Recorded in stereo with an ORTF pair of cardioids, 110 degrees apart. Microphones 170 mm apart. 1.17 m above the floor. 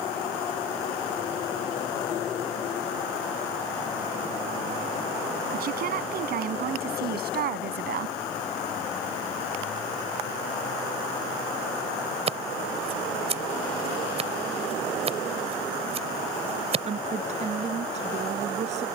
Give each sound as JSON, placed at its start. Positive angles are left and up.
{"t": 5.5, "sound": "a woman speaking", "azimuth_deg": -60}
{"t": 12.3, "sound": "scissors", "azimuth_deg": -35}
{"t": 16.9, "sound": "a woman speaking", "azimuth_deg": -40}